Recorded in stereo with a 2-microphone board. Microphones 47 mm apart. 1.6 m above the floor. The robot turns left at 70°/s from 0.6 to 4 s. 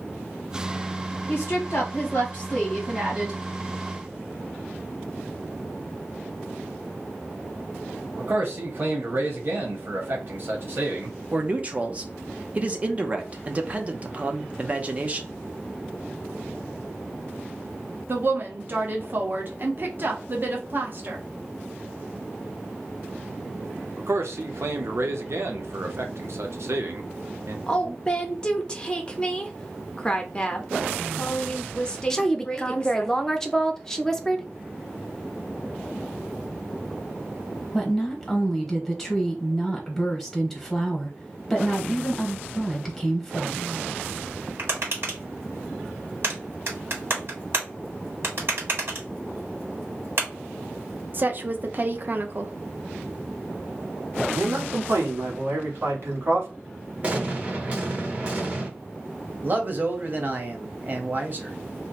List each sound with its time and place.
1.3 s a woman speaking: 115° left, 1.2 m; by 3.4 s 30° right, 1.2 m
8.2 s a man speaking: 55° right (ahead or behind), 1.0 m
11.3 s a man speaking: 30° right (ahead or behind), 0.7 m
18.1 s a woman speaking: 45° right (ahead or behind), 0.9 m
24.0 s a man speaking: 70° right (ahead or behind), 0.7 m
27.7 s a woman speaking: 20° left (ahead or behind), 0.7 m
32.1 s a woman speaking: 10° left (ahead or behind), 0.6 m
37.7 s a woman speaking: centre (ahead or behind), 1.1 m
44.6 s tapping: 60° right (ahead or behind), 1.8 m
51.1 s a woman speaking: 40° right (ahead or behind), 0.6 m
54.3 s a man speaking: 55° right (ahead or behind), 1.4 m
57.0 s an explosion: 30° right (ahead or behind), 1.1 m
59.4 s a man speaking: 45° right (ahead or behind), 0.9 m